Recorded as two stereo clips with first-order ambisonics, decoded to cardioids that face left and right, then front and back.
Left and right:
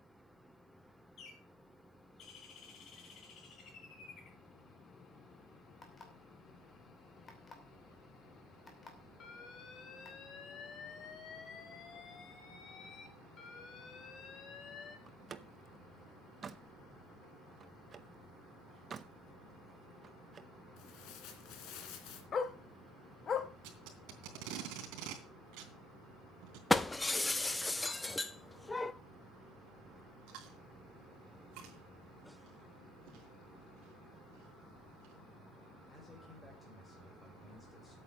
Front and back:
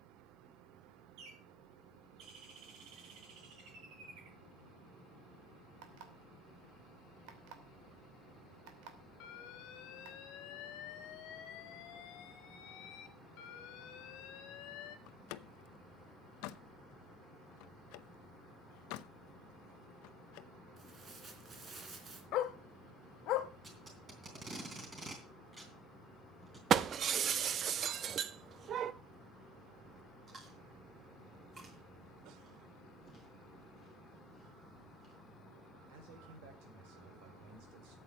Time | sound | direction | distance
1.2 | a bird | 145° left | 3 m
5.8 | an alarm clock | 160° left | 2.5 m
9.2 | an alarm | 35° left | 1.9 m
15.1 | a door slam | 20° right | 0.7 m
20.8 | tearing paper | 115° left | 2 m
22.3 | a dog barking | 30° left | 1.1 m
23.6 | tape being pulled | 105° right | 3 m
26.7 | breaking glass | 165° left | 0.5 m
30.3 | chewing | 115° right | 3 m
35.9 | a man speaking | 170° left | 4 m